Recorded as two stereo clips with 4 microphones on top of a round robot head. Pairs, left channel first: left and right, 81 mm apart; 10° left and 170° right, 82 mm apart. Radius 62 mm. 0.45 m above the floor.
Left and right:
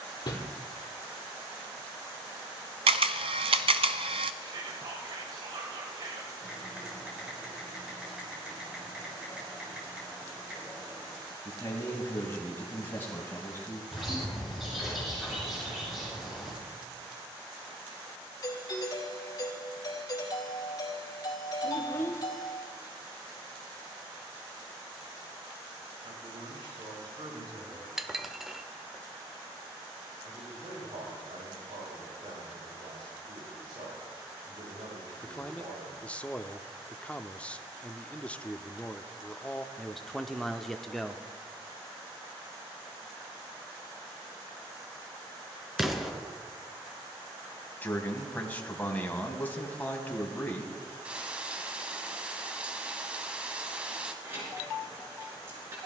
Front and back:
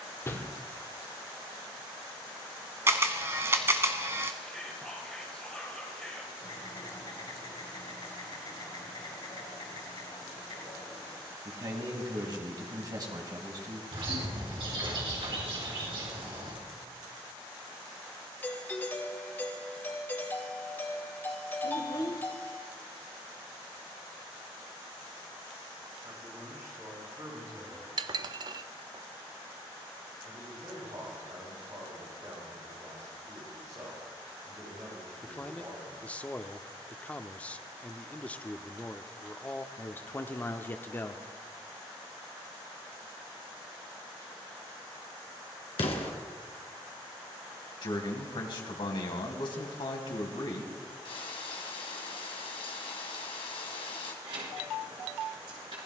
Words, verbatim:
Il timing invece di tutti i festival che ha visto the climate, the soil, the commerce, and the industry of the North were all... There was twenty miles yet to go. Jurgen, Prince Trevanion, was inclined to agree.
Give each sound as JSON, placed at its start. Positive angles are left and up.
{"t": 0.3, "sound": "a whoosh", "azimuth_deg": 60, "distance_m": 3.5}
{"t": 2.9, "sound": "a camera shutter", "azimuth_deg": -105, "distance_m": 0.8}
{"t": 4.4, "sound": "whispering", "azimuth_deg": -75, "distance_m": 2.0}
{"t": 6.4, "sound": "typing on a keyboard", "azimuth_deg": -15, "distance_m": 7.0}
{"t": 11.4, "sound": "a man speaking", "azimuth_deg": 155, "distance_m": 3.0}
{"t": 13.9, "sound": "a bird", "azimuth_deg": -175, "distance_m": 7.5}
{"t": 18.4, "sound": "a doorbell", "azimuth_deg": 70, "distance_m": 3.0}
{"t": 21.6, "sound": "a child speaking", "azimuth_deg": 35, "distance_m": 1.6}
{"t": 26.0, "sound": "a man speaking", "azimuth_deg": -110, "distance_m": 6.0}
{"t": 28.0, "sound": "dishes clattering", "azimuth_deg": -175, "distance_m": 0.7}
{"t": 30.2, "sound": "a man speaking", "azimuth_deg": -115, "distance_m": 8.5}
{"t": 35.2, "sound": "a man speaking", "azimuth_deg": 45, "distance_m": 0.8}
{"t": 39.8, "sound": "a man speaking", "azimuth_deg": 5, "distance_m": 0.8}
{"t": 45.8, "sound": "an explosion", "azimuth_deg": -5, "distance_m": 2.5}
{"t": 47.8, "sound": "a man speaking", "azimuth_deg": 25, "distance_m": 2.5}
{"t": 51.0, "sound": "frying", "azimuth_deg": -15, "distance_m": 2.0}
{"t": 54.2, "sound": "keys jangling", "azimuth_deg": -155, "distance_m": 6.0}